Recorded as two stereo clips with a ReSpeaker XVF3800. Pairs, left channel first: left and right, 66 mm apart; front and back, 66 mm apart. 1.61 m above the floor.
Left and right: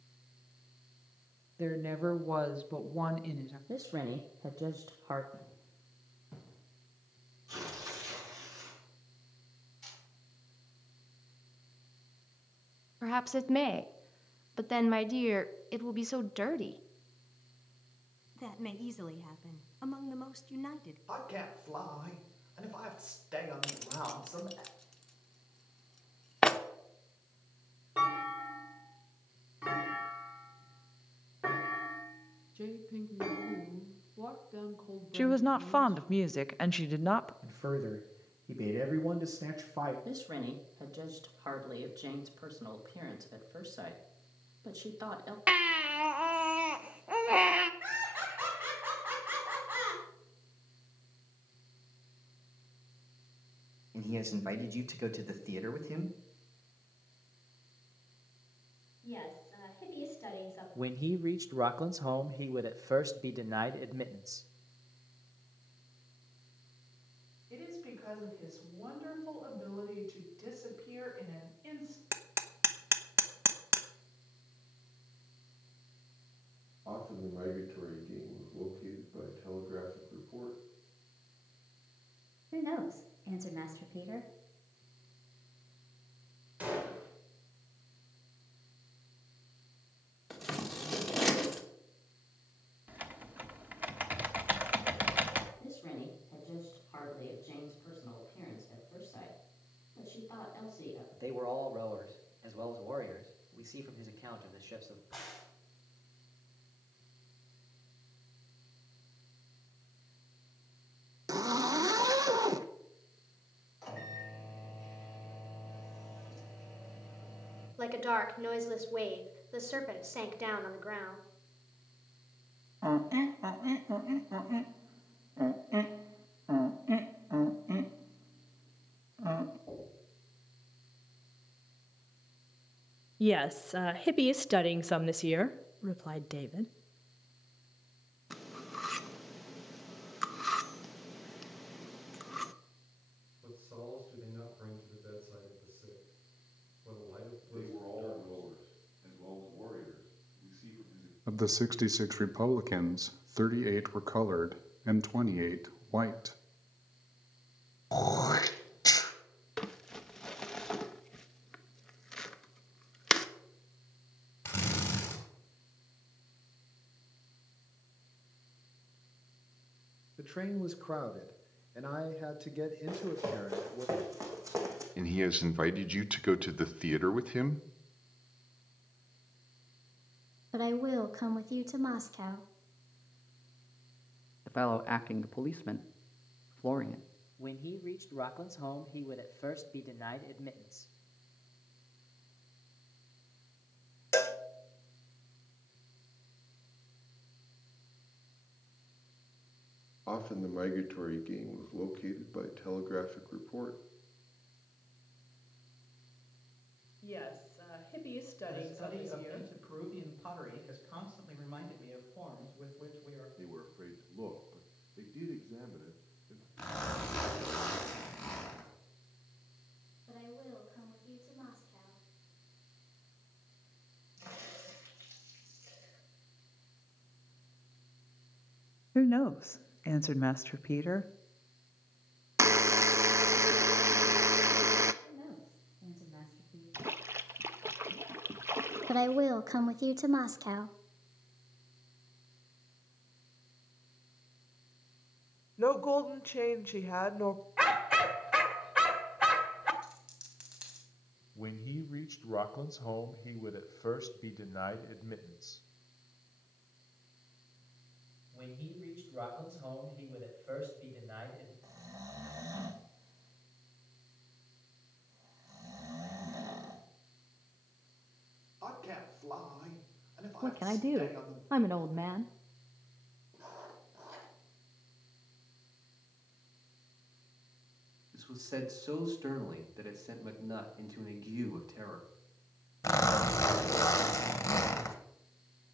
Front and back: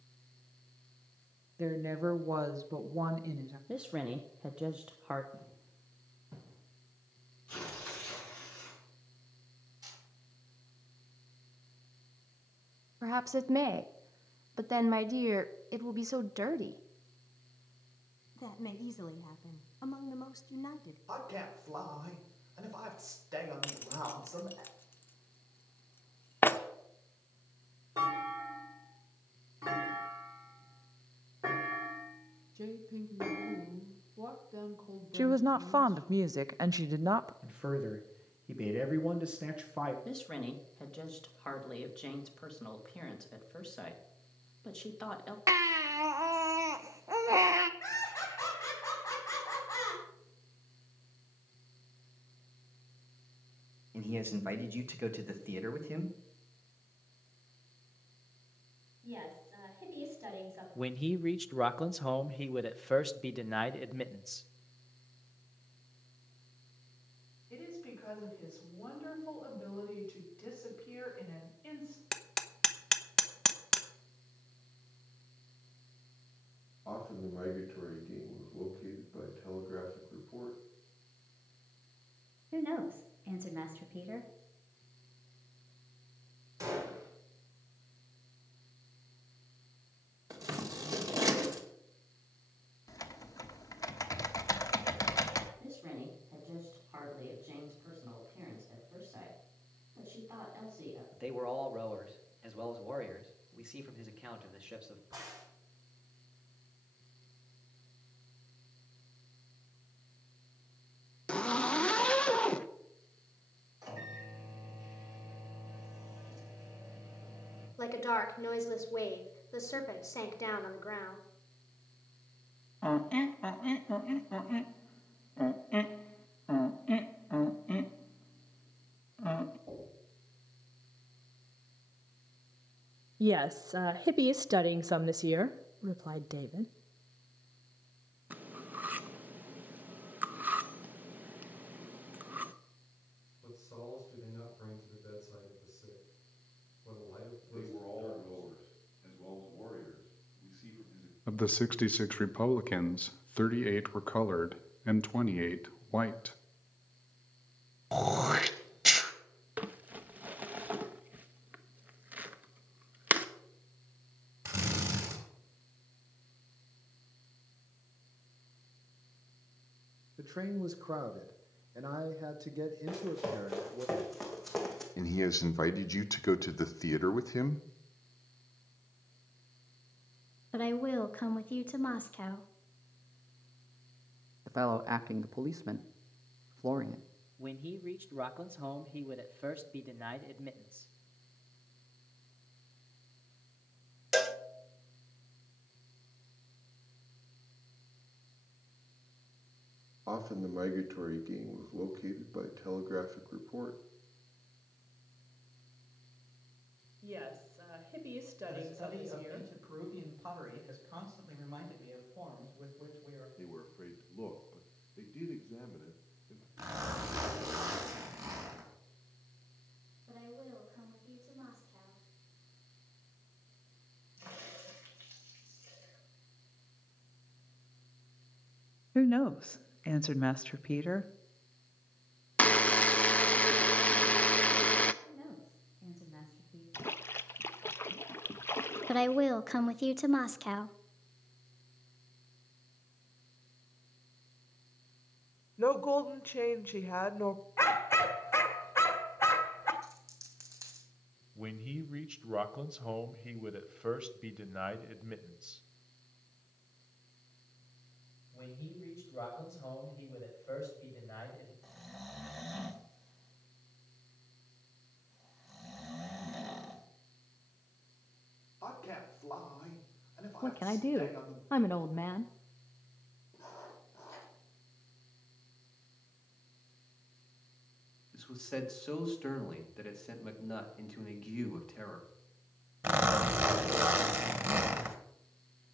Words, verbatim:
There never was but one in it. Miss Rennie had judged Hart. Perhaps it may. But then, my dear, it will be so dirty. That may easily happen among the most united. I can't fly, and if I have to stay on the ground, some... She was not fond of music, and she did not... And further, he bade everyone to snatch fire. Miss Rennie had judged hardly of Jane's personal appearance at first sight, but she thought El... And he has invited you to go to the theater with him? Yes, uh, Hippie is studying something. When he reached Rockland's home, he would at first be denied admittance. It is because of his wonderful ability to disappear in an instant. Often the migratory game was located by telegraphic report. Who knows? Answered Master Peter. Miss Rennie had judged hardly of Jane's personal appearance at first sight, but she thought Elsie up. They were all rowers, as well as warriors. We see from his account of the ships of... Like a dark, noiseless wave, the serpent sank down on the ground. Yes, uh, Hippie is studying some this year, replied David. What solace do they not bring to the bedside of the sick? What a light of bliss. They were all rowers, as well as warriors. We see from his... Of the sixty-six Republicans, thirty-eight were colored and twenty-eight white. The train was crowded, and I had to get into a carriage with... And he has invited you to go to the theater with him? But I will come with you to Moscow. The fellow acting the policeman, Florian. When he reached Rockland's home, he would at first be denied admittance. Often the migratory game was located by telegraphic report. Yes, uh, Hippie is studying some this year. Ancient Peruvian pottery has constantly reminded me of forms with which we are... They were afraid to look, but they did examine it. But I will come with you to Moscow. Who knows? Answered Master Peter. Who knows? Answered Master Peter. But I will come with you to Moscow. No golden chain she had, nor... When he reached Rockland's home, he would at first be denied admittance. When he reached Rockland's home, he would at first be denied admittance. I can't fly. And if what I can I do? The... I'm an old man. This was said so sternly that it sent McNutt into an ague of terror.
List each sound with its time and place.
1.6 s a woman speaking: 140° right, 1.5 m; by 3.6 s 170° left, 1.1 m
3.7 s a woman speaking: 105° right, 1.1 m
5.3 s footsteps: 175° right, 6.5 m; by 6.6 s 165° right, 6.5 m
7.5 s tearing paper: 70° right, 9 m
9.8 s a camera shutter: 175° left, 6 m
13.0 s a woman speaking: 175° right, 0.7 m
18.4 s a woman speaking: 5° left, 1.2 m
21.1 s a man speaking: 160° right, 5 m
23.6 s keys jangling: 15° left, 0.9 m
28.0 s a clunk: 155° right, 6.5 m
32.5 s a woman speaking: 150° right, 2.5 m
35.1 s a woman speaking: 175° left, 0.6 m
37.4 s a man speaking: 110° right, 1.7 m
40.0 s a woman speaking: 80° right, 2.5 m
45.5 s a baby crying: 155° right, 0.9 m
47.8 s laughter: 40° right, 8 m
53.9 s a man speaking: 130° right, 2 m
59.0 s a woman speaking: 140° left, 5 m
60.8 s a man speaking: 90° right, 0.9 m
67.5 s a woman speaking: 65° right, 10 m
72.1 s hammering: 80° right, 0.9 m
76.8 s a man speaking: 80° right, 7.5 m
82.5 s a woman speaking: 125° right, 3 m
86.6 s a gunshot: 155° right, 4 m
90.3 s scissors: 175° left, 2.5 m
92.9 s typing on a keyboard: 30° right, 1.1 m
95.6 s a woman speaking: 140° left, 5 m
101.1 s a man speaking: 105° right, 2.5 m
105.1 s a crack: straight behind, 9.5 m
111.3 s a zipper: 75° right, 0.7 m
113.8 s a microwave: straight behind, 9 m
117.8 s a woman speaking: 40° right, 3 m
122.8 s a squeak: 70° right, 1.2 m
129.7 s knocking: 170° left, 8 m
133.2 s a woman speaking: 175° right, 0.6 m
138.3 s cutlery clinking: straight behind, 0.8 m
143.4 s a man speaking: 40° right, 9 m
147.4 s a man speaking: 85° right, 3.5 m
151.3 s a man speaking: 70° right, 0.9 m
157.9 s throat clearing: 95° left, 1.0 m
159.6 s crumpling: 165° left, 0.9 m
164.4 s a drill: 145° left, 4.5 m
170.2 s a man speaking: 170° right, 1.2 m
172.9 s running footsteps: 95° right, 5 m; by 174.9 s 85° right, 3 m
175.0 s a man speaking: 20° right, 1.0 m
180.5 s a woman speaking: 65° right, 1.4 m
184.5 s a man speaking: 155° left, 0.8 m
187.4 s a man speaking: 125° left, 0.9 m
194.1 s a cowbell: 95° left, 0.9 m
200.1 s a man speaking: 165° left, 1.8 m
207.0 s a woman speaking: 140° left, 2.5 m
208.5 s a man speaking: 155° right, 6 m
213.4 s a man speaking: 70° right, 1.5 m
216.6 s a zipper: 165° left, 5.5 m
220.1 s a woman speaking: 165° right, 6 m
224.2 s a crack: 130° right, 5.5 m
228.9 s a woman speaking: 60° left, 0.6 m
232.4 s a buzzer: 65° right, 0.6 m
235.0 s a woman speaking: 95° right, 2.5 m
236.7 s a splash: 50° right, 0.6 m
238.9 s a woman speaking: 90° right, 0.8 m
245.6 s a woman speaking: 45° left, 0.8 m
247.6 s a dog barking: 20° right, 1.6 m
249.8 s a dropped coin: 165° right, 3 m
251.3 s a man speaking: 105° left, 1.1 m
258.3 s a man speaking: 45° right, 9 m
261.6 s snoring: 90° right, 1.7 m
268.6 s a man speaking: 55° right, 4.5 m
270.4 s a woman speaking: 50° right, 0.6 m
273.3 s writing: 50° right, 9 m
278.1 s a man speaking: 80° right, 3 m
282.8 s a zipper: 125° left, 1.8 m